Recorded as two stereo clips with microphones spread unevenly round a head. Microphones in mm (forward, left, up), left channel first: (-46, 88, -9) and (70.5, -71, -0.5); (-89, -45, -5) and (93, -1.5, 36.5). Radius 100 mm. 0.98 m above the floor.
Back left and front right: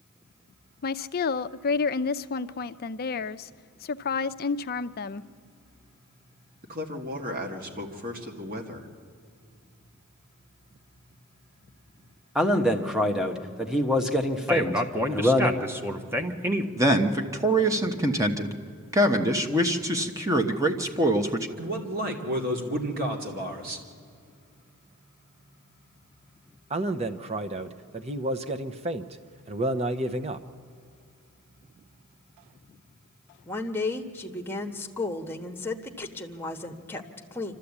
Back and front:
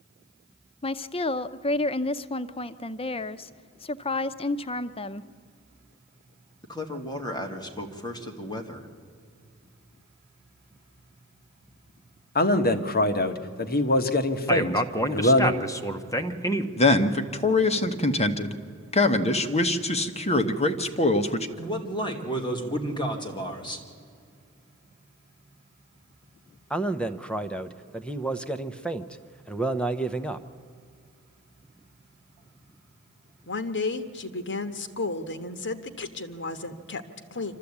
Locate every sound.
0.8 s a woman speaking: 150° left, 0.5 m
6.6 s a man speaking: 105° right, 2 m
12.3 s a man speaking: 140° right, 1.2 m
14.5 s a man speaking: 130° right, 1.0 m
16.8 s a man speaking: 130° right, 1.1 m
21.6 s a man speaking: 100° right, 2.5 m
26.7 s a man speaking: 100° right, 0.8 m
33.5 s a woman speaking: 155° right, 1.2 m